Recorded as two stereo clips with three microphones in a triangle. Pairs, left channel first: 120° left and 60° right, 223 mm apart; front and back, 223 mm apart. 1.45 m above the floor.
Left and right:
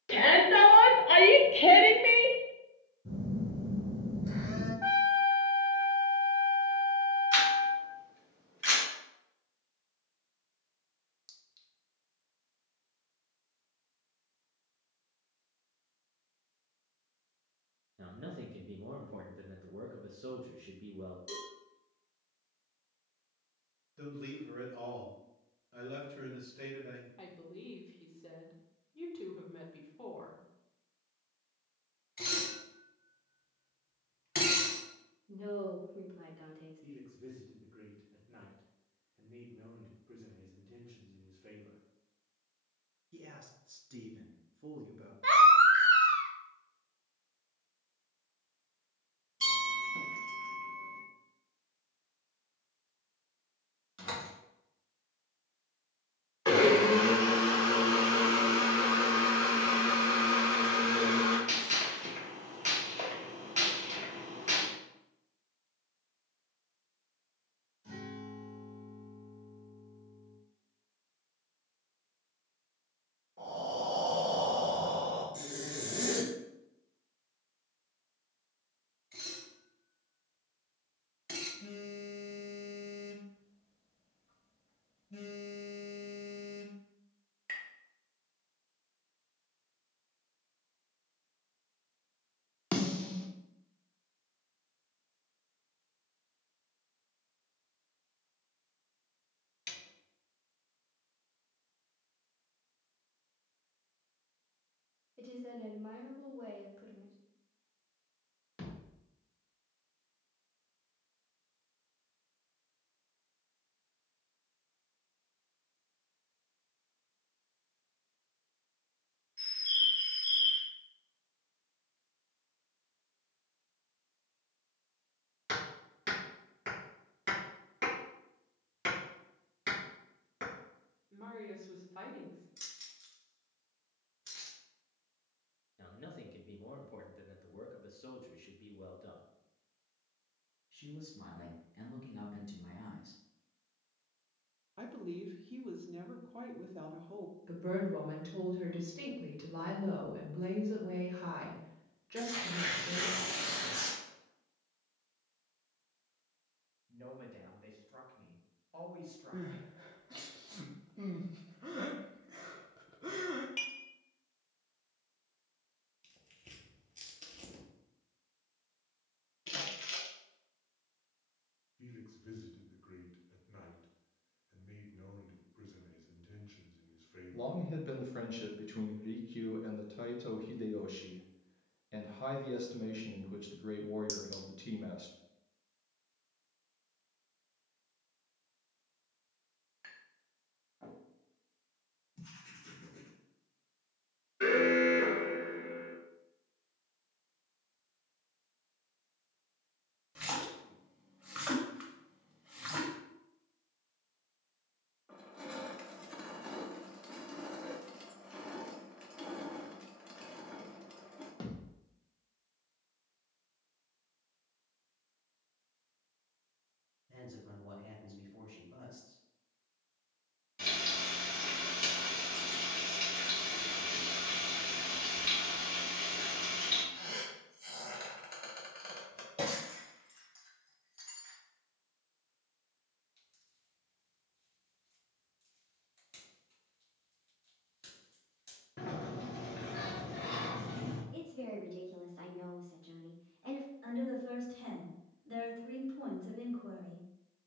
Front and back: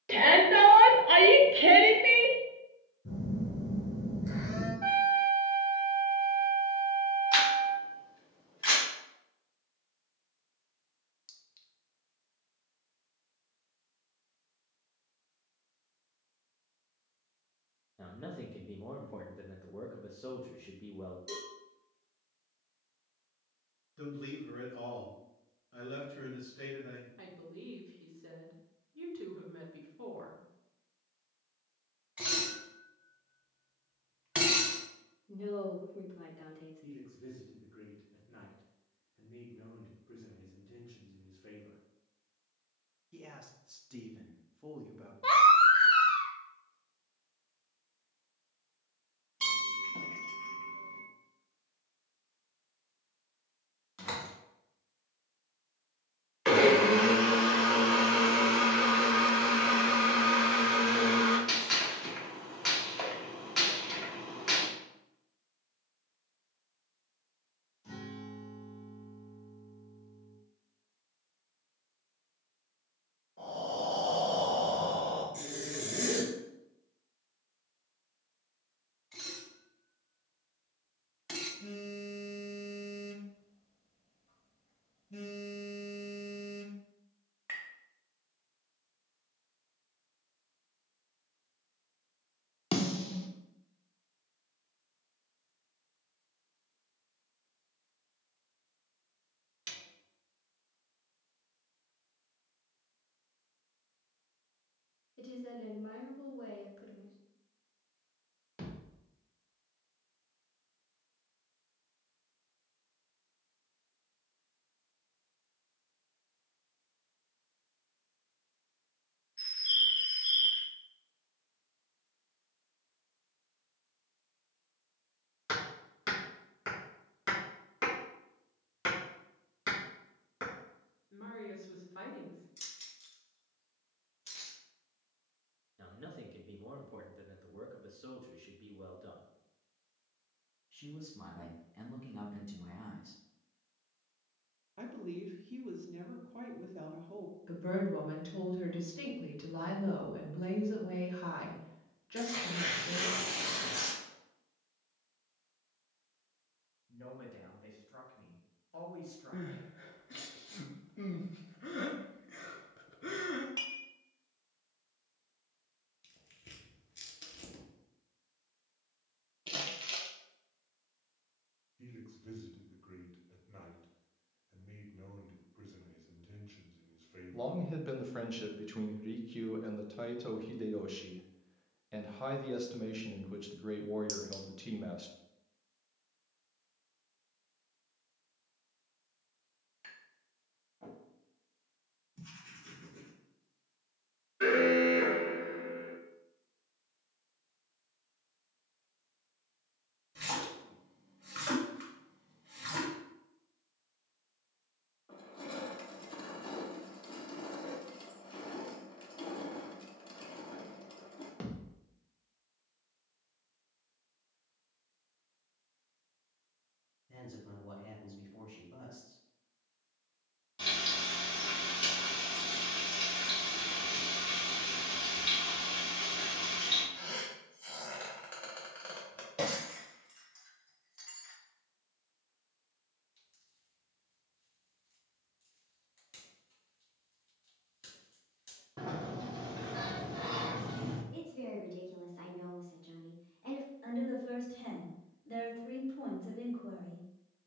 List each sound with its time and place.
0.1 s a shout: 125° left, 1.2 m; by 2.4 s 125° right, 0.7 m
3.0 s a phone buzzing: 10° right, 1.8 m
4.8 s a trumpet: 135° right, 1.1 m
7.3 s a camera shutter: 65° right, 2 m
11.3 s a clink: straight ahead, 0.5 m
18.0 s a man speaking: 80° right, 0.5 m
21.3 s a cowbell: 135° left, 0.9 m
24.0 s a man speaking: 20° right, 1.3 m
27.2 s a woman speaking: 175° right, 1.0 m
32.2 s dishes clattering: 100° left, 0.9 m
35.3 s a woman speaking: 60° right, 1.5 m
36.8 s a man speaking: 20° right, 0.9 m
43.1 s a man speaking: 95° right, 0.7 m
45.2 s a baby crying: 60° right, 0.5 m
49.4 s a bell: 85° right, 1.4 m
54.0 s a door slam: 80° right, 1.5 m
56.5 s a blender: 90° left, 1.2 m
61.5 s a gunshot: 90° right, 1.1 m
67.8 s a guitar: 60° right, 1.7 m
73.4 s breathing: 25° right, 1.4 m
75.3 s a zipper: 130° right, 1.1 m
79.1 s dishes clattering: 90° right, 0.8 m
81.6 s a phone buzzing: 60° left, 0.7 m
87.5 s tapping: 100° right, 0.7 m
92.7 s a snare drum: 40° left, 0.6 m
99.7 s a snare drum: 165° left, 0.6 m
105.2 s a woman speaking: 20° left, 0.8 m
108.6 s a thud: 135° left, 1.5 m
119.4 s a bird: 25° right, 2 m
125.5 s hammering: 20° right, 2 m
131.1 s a woman speaking: 10° right, 0.8 m
132.6 s keys jangling: 55° right, 1.1 m
135.8 s a man speaking: 165° left, 0.9 m
140.7 s a man speaking: 90° left, 1.0 m
144.8 s a woman speaking: 125° right, 0.7 m
147.5 s a woman speaking: 20° right, 1.2 m
152.2 s tearing paper: 75° right, 1.3 m
156.9 s a man speaking: 15° right, 1.3 m
159.3 s crying: 5° left, 0.6 m
163.6 s dishes clattering: 120° left, 0.5 m
166.0 s tearing paper: 15° right, 0.6 m
169.5 s crumpling: 110° left, 0.7 m
171.8 s a man speaking: 120° left, 1.1 m
177.3 s a man speaking: 90° left, 0.8 m
184.1 s a clink: 140° right, 0.5 m
189.8 s tapping: 135° right, 1.3 m
192.2 s writing: 155° left, 1.2 m
194.4 s an alarm: 160° left, 1.4 m
200.2 s a splash: 145° right, 1.0 m
205.1 s crushing: 15° left, 0.6 m
211.4 s a thud: 80° left, 0.7 m
217.1 s a man speaking: 55° right, 2 m
220.6 s frying: 55° right, 1.2 m
226.9 s a squeak: 80° right, 1.1 m
229.4 s breaking glass: 100° right, 1.6 m
233.2 s a pop: 20° right, 1.9 m
238.8 s a sliding door: 110° left, 0.7 m
241.1 s a woman speaking: 45° right, 1.6 m
243.8 s a woman speaking: 45° right, 2 m